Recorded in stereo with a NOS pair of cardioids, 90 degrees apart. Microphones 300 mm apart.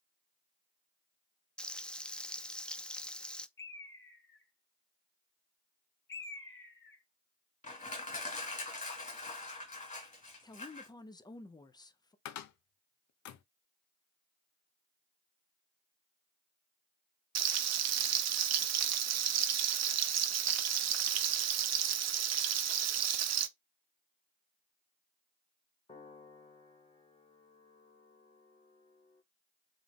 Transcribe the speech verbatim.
Calhoun upon his own horse.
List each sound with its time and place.
1.6 s frying: 5° left, 0.6 m
3.6 s a bird: 40° left, 2 m
7.6 s crushing: 25° left, 2.5 m
10.4 s a woman speaking: 15° left, 0.7 m
12.2 s a cupboard door: 65° left, 0.7 m
17.4 s frying: 60° right, 0.9 m
25.9 s a piano: 20° left, 1.3 m